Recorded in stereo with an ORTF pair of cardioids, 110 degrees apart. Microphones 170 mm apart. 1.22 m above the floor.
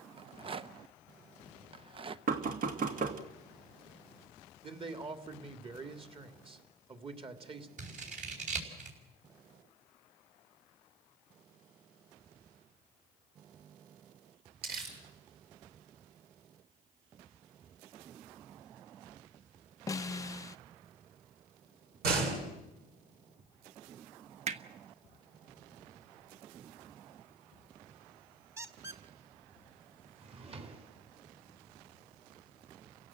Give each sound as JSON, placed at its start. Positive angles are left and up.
{"t": 0.2, "sound": "a rattle", "azimuth_deg": -35, "distance_m": 0.8}
{"t": 2.3, "sound": "knocking", "azimuth_deg": -55, "distance_m": 2.5}
{"t": 4.6, "sound": "a man speaking", "azimuth_deg": -35, "distance_m": 3.0}
{"t": 7.8, "sound": "scissors", "azimuth_deg": -50, "distance_m": 5.5}
{"t": 14.6, "sound": "crumpling", "azimuth_deg": -65, "distance_m": 8.0}
{"t": 19.9, "sound": "a snare drum", "azimuth_deg": 20, "distance_m": 0.6}
{"t": 22.0, "sound": "a door slam", "azimuth_deg": -70, "distance_m": 8.5}
{"t": 24.5, "sound": "hammering", "azimuth_deg": -40, "distance_m": 1.4}
{"t": 28.6, "sound": "a squeak", "azimuth_deg": -20, "distance_m": 1.6}
{"t": 30.2, "sound": "a drawer", "azimuth_deg": -35, "distance_m": 4.0}